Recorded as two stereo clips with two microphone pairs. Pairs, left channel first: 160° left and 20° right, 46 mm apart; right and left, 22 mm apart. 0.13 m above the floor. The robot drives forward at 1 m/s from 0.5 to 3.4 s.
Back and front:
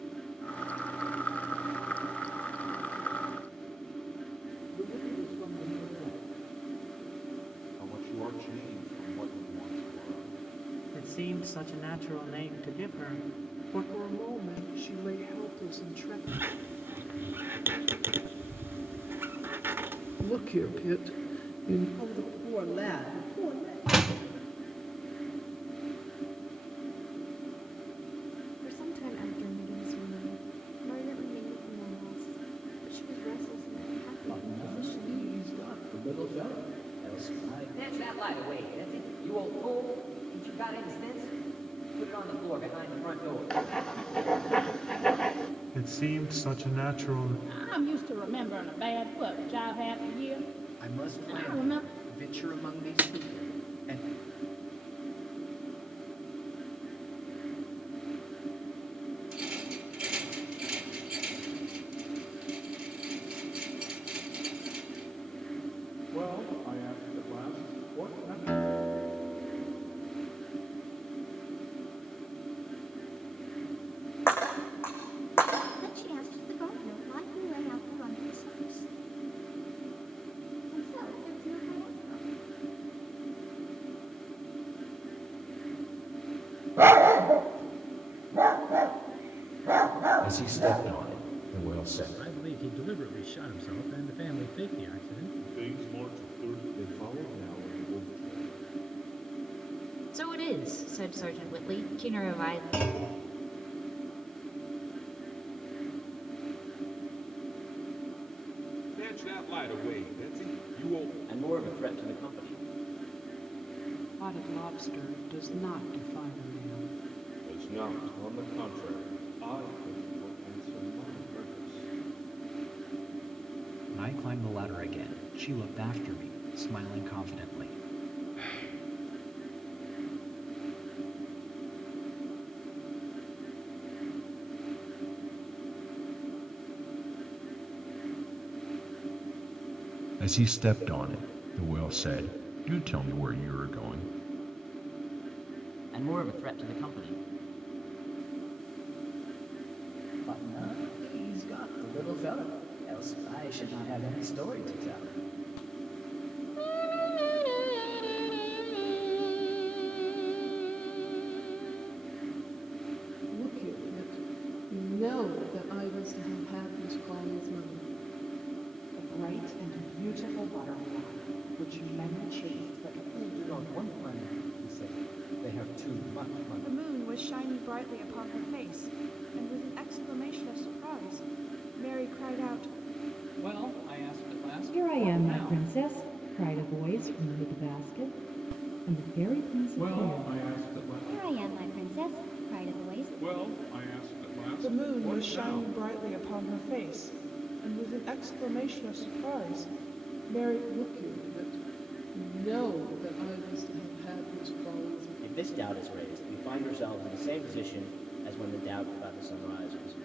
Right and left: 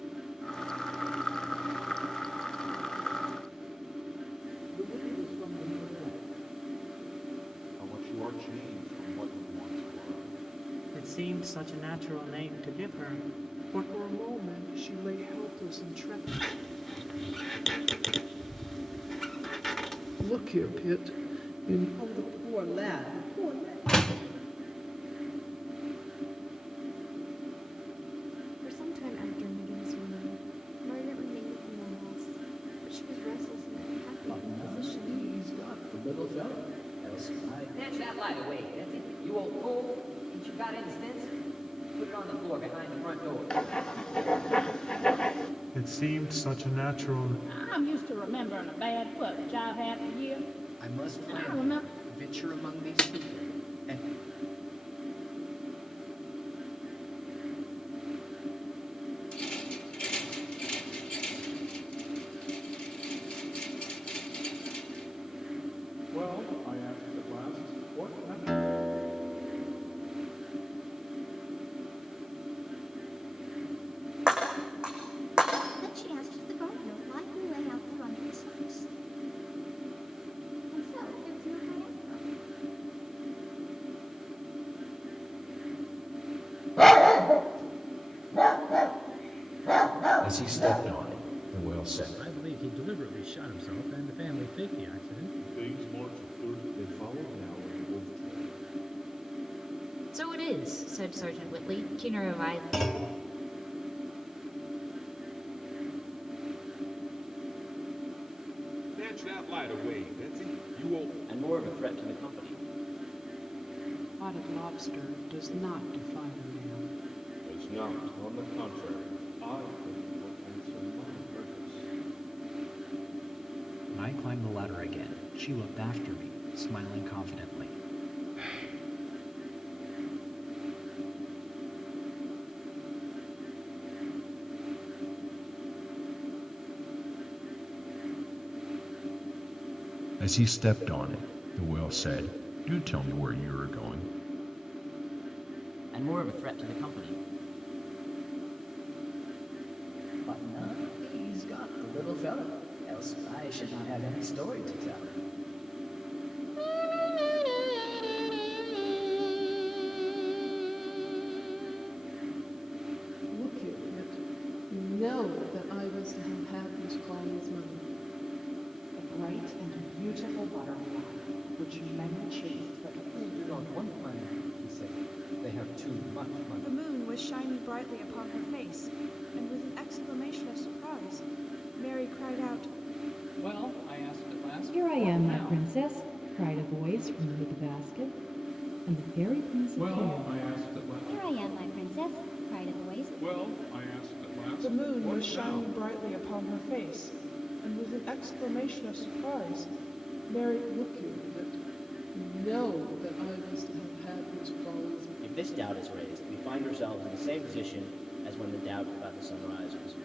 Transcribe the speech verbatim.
It seemed such a natural name to give her. But for a moment, she lay helpless and trembling. Look here, Pitt. You... Oh, the poor lad. The poor lad. For some time after Megan's funeral, Margaret remained at the Moore House, but she was restless and unhappy in the position. He's got the little fellow. Dance that light away, Jesse. You old fool. Ain't you got any sense? Put it on the floor behind the front door. It seemed such a natural... I'm used to remembering a bad foot, which I've had for years. I must plan I remember... venture among these people. And... Well, I asked at last, what happened? Then she asked if the gardener why he lay out there under the steps. And so, there was no fight after all. As he stepped on it, and well said. I believe he deliberately shot himself, and the family faked the accident. Things march at thirty. They followed now in the wolf trail. So it is, said Sergeant Whitley, keener of eye. Dance that light away, Betsy. You old... And more of a threat to the company. Spotted lobster does not define a man. Does not. On the contrary, I think it will answer my purpose. When I climbed the ladder again, she looked after me, smiling confidently. As he stepped on it, the whale said, "Do tell me where you are going." And more of a threat to the company. But no, he's got the little fellow, else I should not have any story to tell. Look here, Pitt. You know that I was to have had Miss Collins' number. A bright and beautiful butterfly, which many chase, but they do not want one, he said. They have too much money. The moon was shining brightly upon her face, and with an exclamation of surprise, Mary cried out, "Well," I asked at last. "Here I am, my princess," cried a voice from under the basket, and the fairy prince appeared. Well, I asked at last. "Here I am, my princess," cried a voice. Well, I asked at last. The moon was shining brightly upon her face, and with an exclamation of surprise, Mary, look here, Pitt. You know that I was to have had Miss Collins. If this doubt is raised, we find ourselves in the same position as when the doubt about the sunrise was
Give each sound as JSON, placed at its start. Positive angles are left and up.
{"t": 4.7, "sound": "a man speaking", "azimuth_deg": 165, "distance_m": 6.0}
{"t": 7.8, "sound": "a man speaking", "azimuth_deg": -175, "distance_m": 4.5}
{"t": 10.9, "sound": "a man speaking", "azimuth_deg": 155, "distance_m": 1.4}
{"t": 13.9, "sound": "a woman speaking", "azimuth_deg": 155, "distance_m": 2.0}
{"t": 16.3, "sound": "a squeak", "azimuth_deg": -15, "distance_m": 0.6}
{"t": 20.2, "sound": "a woman speaking", "azimuth_deg": 150, "distance_m": 1.4}
{"t": 22.0, "sound": "a man speaking", "azimuth_deg": 180, "distance_m": 2.5}
{"t": 23.9, "sound": "a door slam", "azimuth_deg": -95, "distance_m": 0.8}
{"t": 28.6, "sound": "a woman speaking", "azimuth_deg": 150, "distance_m": 1.8}
{"t": 34.3, "sound": "a man speaking", "azimuth_deg": -135, "distance_m": 5.5}
{"t": 37.8, "sound": "a man speaking", "azimuth_deg": 180, "distance_m": 9.5}
{"t": 43.5, "sound": "writing", "azimuth_deg": -130, "distance_m": 0.5}
{"t": 45.7, "sound": "a man speaking", "azimuth_deg": -150, "distance_m": 1.8}
{"t": 47.5, "sound": "a woman speaking", "azimuth_deg": -125, "distance_m": 4.0}
{"t": 50.8, "sound": "a man speaking", "azimuth_deg": -165, "distance_m": 2.5}
{"t": 53.0, "sound": "a snare drum", "azimuth_deg": -65, "distance_m": 1.0}
{"t": 59.3, "sound": "a rattle", "azimuth_deg": -95, "distance_m": 2.5}
{"t": 66.1, "sound": "a man speaking", "azimuth_deg": -165, "distance_m": 6.0}
{"t": 68.5, "sound": "a guitar", "azimuth_deg": 175, "distance_m": 1.6}
{"t": 74.3, "sound": "breaking glass", "azimuth_deg": 130, "distance_m": 7.0}
{"t": 75.8, "sound": "a woman speaking", "azimuth_deg": -170, "distance_m": 1.9}
{"t": 80.7, "sound": "a woman speaking", "azimuth_deg": -175, "distance_m": 5.0}
{"t": 86.8, "sound": "a dog barking", "azimuth_deg": -25, "distance_m": 1.1}
{"t": 90.2, "sound": "a man speaking", "azimuth_deg": 160, "distance_m": 6.5}
{"t": 92.2, "sound": "a man speaking", "azimuth_deg": 110, "distance_m": 1.7}
{"t": 95.4, "sound": "a man speaking", "azimuth_deg": -105, "distance_m": 3.0}
{"t": 96.7, "sound": "a man speaking", "azimuth_deg": -150, "distance_m": 4.0}
{"t": 100.1, "sound": "a woman speaking", "azimuth_deg": 150, "distance_m": 1.7}
{"t": 102.7, "sound": "a clunk", "azimuth_deg": -170, "distance_m": 2.0}
{"t": 109.0, "sound": "a man speaking", "azimuth_deg": 160, "distance_m": 2.0}
{"t": 111.3, "sound": "a man speaking", "azimuth_deg": -170, "distance_m": 3.5}
{"t": 114.2, "sound": "a woman speaking", "azimuth_deg": 160, "distance_m": 1.5}
{"t": 117.5, "sound": "a man speaking", "azimuth_deg": -120, "distance_m": 7.5}
{"t": 123.9, "sound": "a man speaking", "azimuth_deg": -100, "distance_m": 1.4}
{"t": 128.4, "sound": "whispering", "azimuth_deg": 110, "distance_m": 1.6}
{"t": 140.2, "sound": "a man speaking", "azimuth_deg": 20, "distance_m": 1.1}
{"t": 145.9, "sound": "a man speaking", "azimuth_deg": 90, "distance_m": 1.2}
{"t": 150.3, "sound": "a man speaking", "azimuth_deg": -150, "distance_m": 7.5}
{"t": 156.6, "sound": "singing", "azimuth_deg": 175, "distance_m": 0.7}
{"t": 163.3, "sound": "a woman speaking", "azimuth_deg": -145, "distance_m": 6.5}
{"t": 169.0, "sound": "a woman speaking", "azimuth_deg": 180, "distance_m": 4.5}
{"t": 173.1, "sound": "a man speaking", "azimuth_deg": -175, "distance_m": 5.5}
{"t": 176.6, "sound": "a woman speaking", "azimuth_deg": -15, "distance_m": 1.2}
{"t": 183.4, "sound": "a man speaking", "azimuth_deg": -125, "distance_m": 3.0}
{"t": 184.7, "sound": "a woman speaking", "azimuth_deg": 130, "distance_m": 3.5}
{"t": 189.8, "sound": "a man speaking", "azimuth_deg": 135, "distance_m": 5.5}
{"t": 191.1, "sound": "a woman speaking", "azimuth_deg": -80, "distance_m": 2.5}
{"t": 193.2, "sound": "a man speaking", "azimuth_deg": -135, "distance_m": 2.5}
{"t": 194.6, "sound": "a woman speaking", "azimuth_deg": -110, "distance_m": 4.0}
{"t": 200.7, "sound": "a woman speaking", "azimuth_deg": -125, "distance_m": 4.0}
{"t": 205.2, "sound": "a man speaking", "azimuth_deg": 180, "distance_m": 3.5}